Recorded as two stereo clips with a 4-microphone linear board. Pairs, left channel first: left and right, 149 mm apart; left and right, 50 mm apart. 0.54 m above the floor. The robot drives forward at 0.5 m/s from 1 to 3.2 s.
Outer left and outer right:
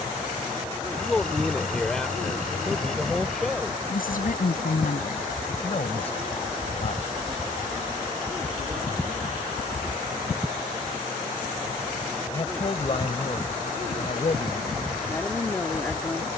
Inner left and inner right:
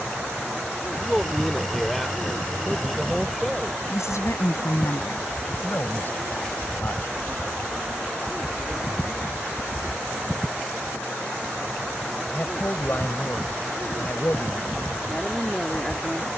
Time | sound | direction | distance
1.0 | a man speaking | 5° left (ahead or behind) | ?
3.9 | a woman speaking | 75° left (ahead or behind) | ?
5.6 | a man speaking | 45° left (ahead or behind) | ?
12.3 | a man speaking | 40° left (ahead or behind) | ?
15.1 | a woman speaking | 15° left (ahead or behind) | ?